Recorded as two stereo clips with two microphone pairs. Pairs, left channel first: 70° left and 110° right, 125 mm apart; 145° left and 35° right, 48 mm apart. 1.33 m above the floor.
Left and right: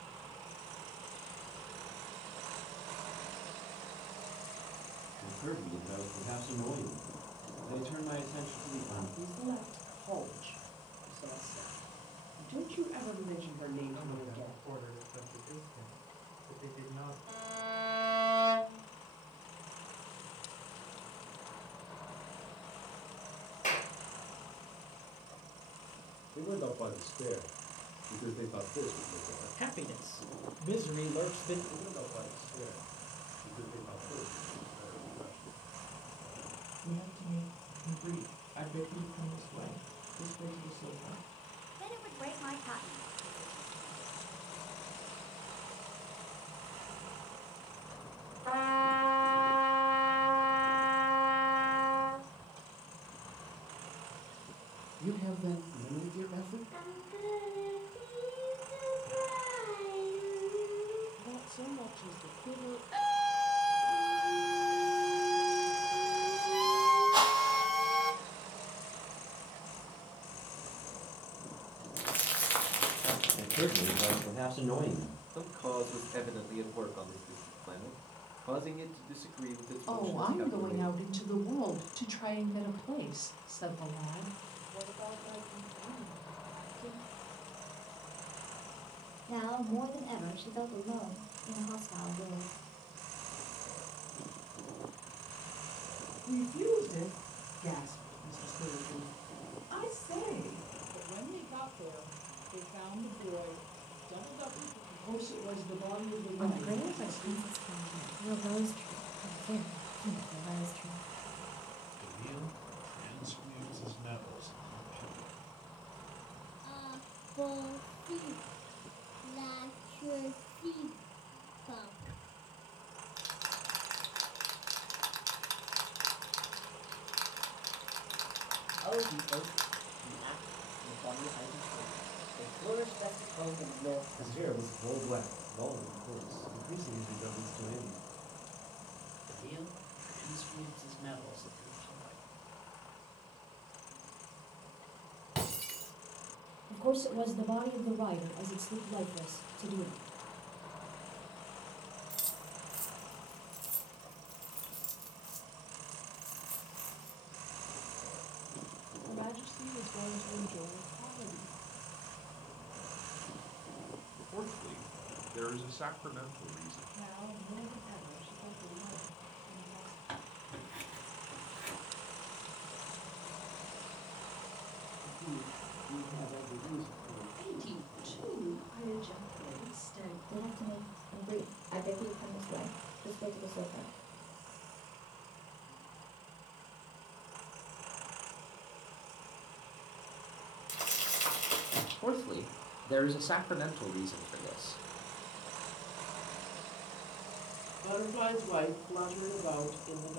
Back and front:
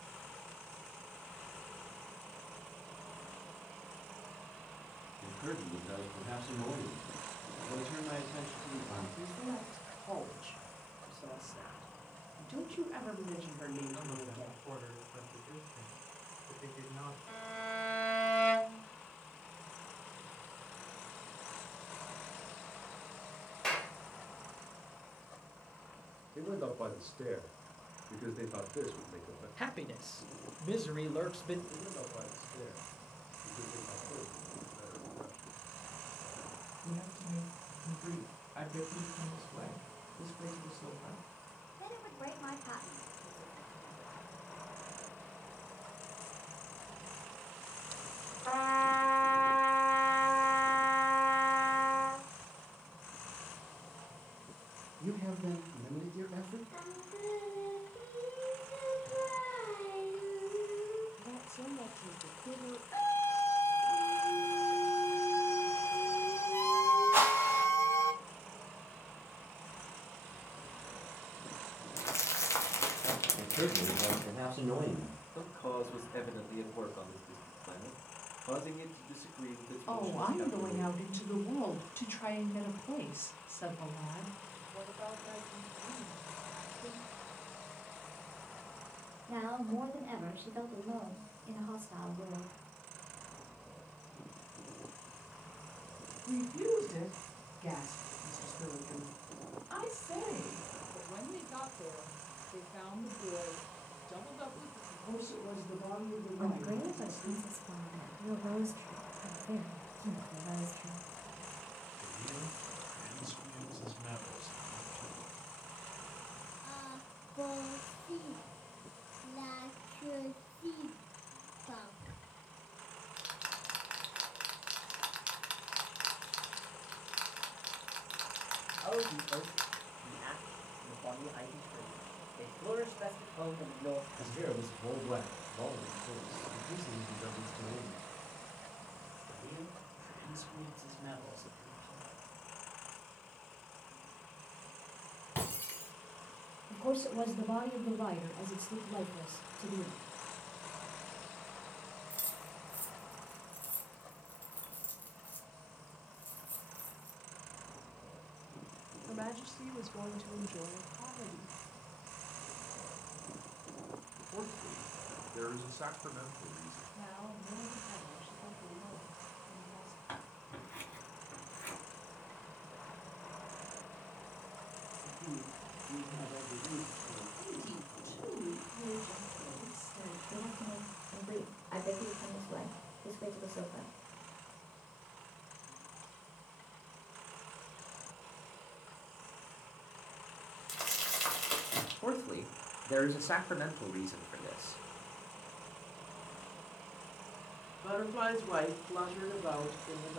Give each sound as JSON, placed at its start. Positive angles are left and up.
{"t": 5.2, "sound": "a man speaking", "azimuth_deg": 45, "distance_m": 1.4}
{"t": 9.2, "sound": "a woman speaking", "azimuth_deg": -115, "distance_m": 1.2}
{"t": 13.9, "sound": "a man speaking", "azimuth_deg": -110, "distance_m": 1.6}
{"t": 17.3, "sound": "a violin", "azimuth_deg": -150, "distance_m": 1.4}
{"t": 23.6, "sound": "a clap", "azimuth_deg": 65, "distance_m": 1.2}
{"t": 26.4, "sound": "a man speaking", "azimuth_deg": 35, "distance_m": 0.9}
{"t": 29.6, "sound": "a man speaking", "azimuth_deg": 60, "distance_m": 0.6}
{"t": 31.7, "sound": "a man speaking", "azimuth_deg": 175, "distance_m": 1.3}
{"t": 36.8, "sound": "a woman speaking", "azimuth_deg": 45, "distance_m": 1.5}
{"t": 41.8, "sound": "a woman speaking", "azimuth_deg": 150, "distance_m": 0.7}
{"t": 48.5, "sound": "a trumpet", "azimuth_deg": -160, "distance_m": 1.4}
{"t": 55.0, "sound": "a man speaking", "azimuth_deg": -65, "distance_m": 0.6}
{"t": 56.7, "sound": "singing", "azimuth_deg": 140, "distance_m": 0.5}
{"t": 61.2, "sound": "a woman speaking", "azimuth_deg": 120, "distance_m": 0.5}
{"t": 62.9, "sound": "a scream", "azimuth_deg": 160, "distance_m": 0.7}
{"t": 67.1, "sound": "a whoosh", "azimuth_deg": -65, "distance_m": 0.8}
{"t": 72.0, "sound": "crumpling", "azimuth_deg": 145, "distance_m": 0.6}
{"t": 73.4, "sound": "a man speaking", "azimuth_deg": -10, "distance_m": 0.7}
{"t": 75.3, "sound": "a man speaking", "azimuth_deg": 175, "distance_m": 0.9}
{"t": 79.9, "sound": "a woman speaking", "azimuth_deg": 120, "distance_m": 0.8}
{"t": 84.7, "sound": "a woman speaking", "azimuth_deg": -70, "distance_m": 0.9}
{"t": 89.3, "sound": "a woman speaking", "azimuth_deg": 10, "distance_m": 1.1}
{"t": 96.3, "sound": "a woman speaking", "azimuth_deg": 55, "distance_m": 1.5}
{"t": 100.9, "sound": "a woman speaking", "azimuth_deg": -130, "distance_m": 0.7}
{"t": 104.9, "sound": "a woman speaking", "azimuth_deg": 165, "distance_m": 1.0}
{"t": 106.4, "sound": "a woman speaking", "azimuth_deg": -25, "distance_m": 0.7}
{"t": 112.0, "sound": "a man speaking", "azimuth_deg": -115, "distance_m": 1.7}
{"t": 116.6, "sound": "singing", "azimuth_deg": 95, "distance_m": 0.7}
{"t": 122.0, "sound": "ticking", "azimuth_deg": -75, "distance_m": 0.5}
{"t": 128.8, "sound": "a man speaking", "azimuth_deg": -65, "distance_m": 0.8}
{"t": 134.2, "sound": "a man speaking", "azimuth_deg": -120, "distance_m": 1.5}
{"t": 139.3, "sound": "a man speaking", "azimuth_deg": -15, "distance_m": 1.3}
{"t": 145.3, "sound": "breaking glass", "azimuth_deg": 155, "distance_m": 1.7}
{"t": 146.7, "sound": "a woman speaking", "azimuth_deg": -150, "distance_m": 0.8}
{"t": 152.1, "sound": "keys jangling", "azimuth_deg": 155, "distance_m": 0.5}
{"t": 159.1, "sound": "a woman speaking", "azimuth_deg": 45, "distance_m": 0.5}
{"t": 164.3, "sound": "a man speaking", "azimuth_deg": -30, "distance_m": 0.8}
{"t": 166.9, "sound": "a woman speaking", "azimuth_deg": -135, "distance_m": 0.9}
{"t": 170.1, "sound": "scissors", "azimuth_deg": 170, "distance_m": 1.6}
{"t": 175.0, "sound": "a man speaking", "azimuth_deg": 120, "distance_m": 0.8}
{"t": 177.4, "sound": "a woman speaking", "azimuth_deg": 155, "distance_m": 1.2}
{"t": 180.3, "sound": "a woman speaking", "azimuth_deg": -155, "distance_m": 1.1}
{"t": 190.7, "sound": "crumpling", "azimuth_deg": 55, "distance_m": 1.5}
{"t": 192.0, "sound": "a man speaking", "azimuth_deg": 125, "distance_m": 0.7}
{"t": 197.8, "sound": "a woman speaking", "azimuth_deg": 60, "distance_m": 1.0}